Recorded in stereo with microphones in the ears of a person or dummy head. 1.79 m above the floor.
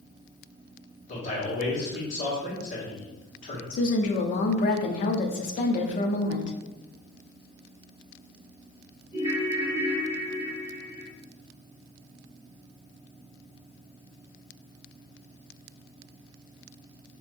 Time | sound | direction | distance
1.1 | a man speaking | 55° left (ahead or behind) | 1.7 m
3.7 | a woman speaking | 50° left (ahead or behind) | 0.6 m
9.1 | a ringtone | 20° right (ahead or behind) | 1.8 m